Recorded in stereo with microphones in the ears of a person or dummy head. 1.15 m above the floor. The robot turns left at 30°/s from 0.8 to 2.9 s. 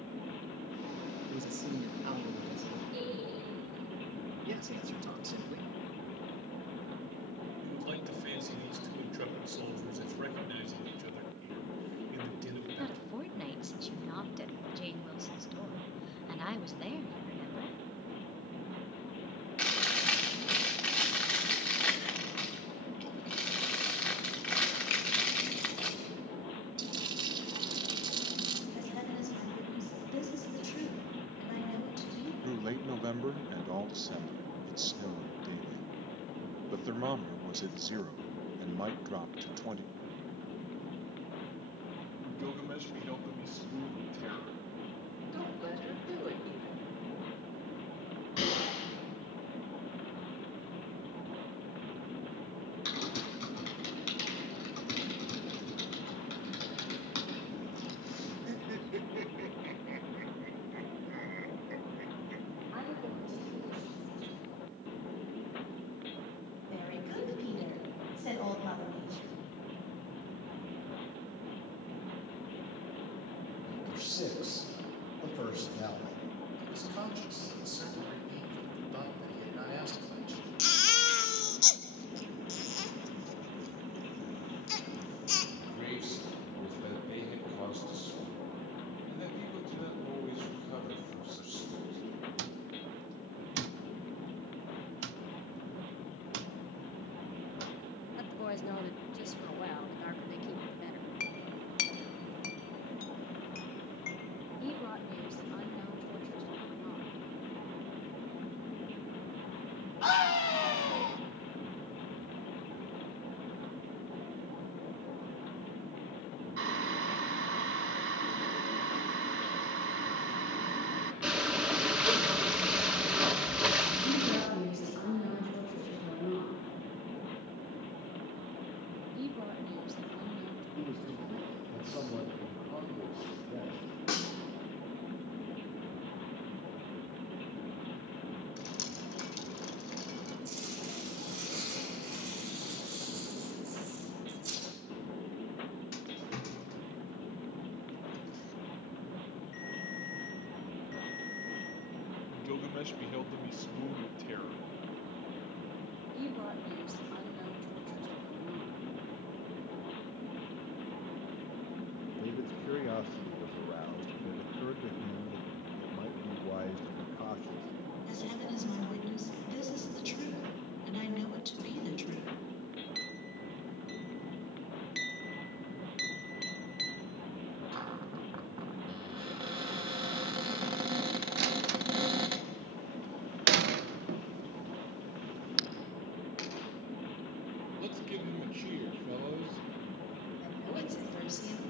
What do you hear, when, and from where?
1.3 s a man speaking: 110° right, 1.7 m; by 2.8 s 155° right, 1.7 m
2.9 s a giggle: 55° right (ahead or behind), 6 m
4.5 s a man speaking: 75° right (ahead or behind), 1.0 m
7.6 s a man speaking: 65° right (ahead or behind), 3 m
12.8 s a woman speaking: centre (ahead or behind), 1.2 m
19.6 s chewing: 5° left (ahead or behind), 2.5 m
24.9 s a finger snap: 70° left (ahead or behind), 6 m
26.8 s frying: 25° right (ahead or behind), 1.2 m
28.7 s a woman speaking: 90° left, 4.5 m
32.4 s a man speaking: 25° right (ahead or behind), 0.7 m
42.2 s a man speaking: 15° right (ahead or behind), 2.5 m
45.3 s a woman speaking: 20° right (ahead or behind), 3.5 m
48.4 s a gunshot: 40° left (ahead or behind), 6.5 m
52.9 s typing on a keyboard: 70° left (ahead or behind), 4.5 m
58.5 s laughter: 55° right (ahead or behind), 0.8 m
62.7 s a woman speaking: 15° right (ahead or behind), 4 m
66.7 s a woman speaking: 40° left (ahead or behind), 7.5 m
73.7 s a man speaking: 25° left (ahead or behind), 5.5 m
76.6 s a man speaking: 25° right (ahead or behind), 6 m
80.6 s a baby crying: 65° left (ahead or behind), 0.9 m
85.6 s a man speaking: 35° left (ahead or behind), 6 m
92.4 s an alarm clock: 65° right (ahead or behind), 0.6 m
98.2 s a woman speaking: 50° left (ahead or behind), 0.9 m
101.2 s a clink: 55° left (ahead or behind), 1.0 m
104.6 s a woman speaking: 5° left (ahead or behind), 1.8 m
110.0 s a scream: 85° left, 1.9 m
116.6 s boiling: 75° right (ahead or behind), 2.0 m
121.2 s breathing: 5° right (ahead or behind), 1.2 m
124.0 s a woman speaking: 60° left (ahead or behind), 9.5 m
129.2 s a woman speaking: 25° right (ahead or behind), 1.0 m
130.8 s a man speaking: 5° left (ahead or behind), 3 m
134.1 s a snare drum: 65° left (ahead or behind), 2.0 m
138.6 s dripping: 55° left (ahead or behind), 2.5 m
140.4 s tearing paper: 45° right (ahead or behind), 9 m
145.9 s a rattle: 60° left (ahead or behind), 1.5 m
149.5 s a ringtone: 65° left (ahead or behind), 9.5 m
152.3 s a man speaking: 40° left (ahead or behind), 0.7 m
156.1 s a woman speaking: 20° right (ahead or behind), 2.5 m
162.2 s a man speaking: 50° left (ahead or behind), 0.6 m
168.1 s a woman speaking: 45° left (ahead or behind), 8.5 m
172.9 s a clink: centre (ahead or behind), 1.1 m
177.7 s a cupboard door: 25° right (ahead or behind), 1.0 m
181.4 s a door slam: 65° right (ahead or behind), 0.5 m
186.4 s a finger snap: 25° left (ahead or behind), 5 m
187.8 s a man speaking: 40° right (ahead or behind), 1.3 m
190.4 s a woman speaking: 55° left (ahead or behind), 6.5 m